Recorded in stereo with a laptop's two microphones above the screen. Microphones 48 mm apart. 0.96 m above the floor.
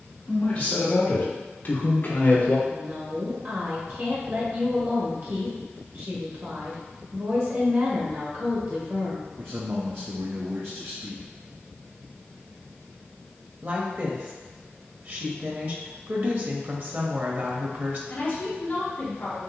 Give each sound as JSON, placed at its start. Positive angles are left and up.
{"t": 0.3, "sound": "a man speaking", "side_deg": 30, "distance_m": 1.8}
{"t": 2.7, "sound": "a woman speaking", "side_deg": -55, "distance_m": 1.9}
{"t": 9.4, "sound": "a man speaking", "side_deg": -60, "distance_m": 0.7}
{"t": 13.6, "sound": "a woman speaking", "side_deg": -40, "distance_m": 1.1}
{"t": 18.1, "sound": "a woman speaking", "side_deg": 45, "distance_m": 1.8}